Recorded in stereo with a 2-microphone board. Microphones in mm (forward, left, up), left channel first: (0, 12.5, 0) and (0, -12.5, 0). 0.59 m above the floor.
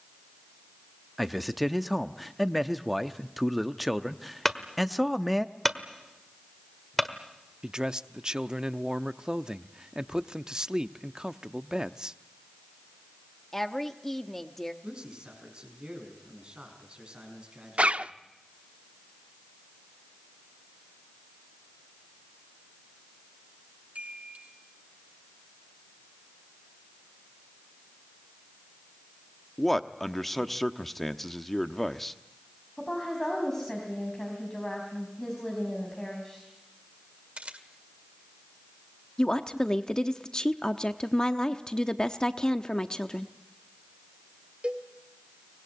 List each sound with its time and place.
1.2 s a man speaking: 5° right (ahead or behind), 0.7 m
4.5 s a clunk: 10° left (ahead or behind), 1.4 m
7.6 s a man speaking: 30° right (ahead or behind), 0.6 m
13.5 s a woman speaking: 10° left (ahead or behind), 1.1 m
14.8 s a man speaking: 40° right (ahead or behind), 6 m
17.8 s a zipper: 60° right (ahead or behind), 0.5 m
23.9 s a chime: 80° right, 6.5 m
29.6 s a man speaking: 5° left (ahead or behind), 0.8 m
32.8 s a woman speaking: 20° left (ahead or behind), 5 m
37.4 s a camera shutter: 60° right (ahead or behind), 1.7 m
39.2 s a woman speaking: 30° left (ahead or behind), 0.8 m
44.6 s a cowbell: 55° right (ahead or behind), 2.0 m